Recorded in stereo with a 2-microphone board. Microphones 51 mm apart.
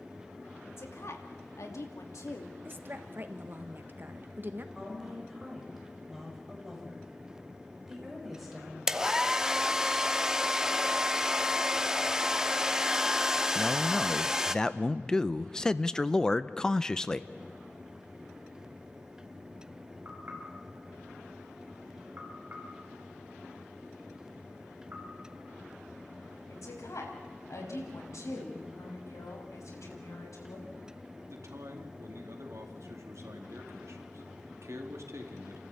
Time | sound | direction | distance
0.6 | a woman speaking | 60° left (ahead or behind) | 2.5 m
2.6 | a woman speaking | 45° right (ahead or behind) | 1.3 m
4.8 | a woman speaking | centre (ahead or behind) | 6 m
8.9 | a hair dryer | 10° right (ahead or behind) | 0.7 m
13.6 | a man speaking | 15° left (ahead or behind) | 0.6 m
20.1 | knocking | 35° right (ahead or behind) | 6 m
26.5 | a woman speaking | 85° left | 5.5 m
31.3 | a man speaking | 70° right (ahead or behind) | 2.5 m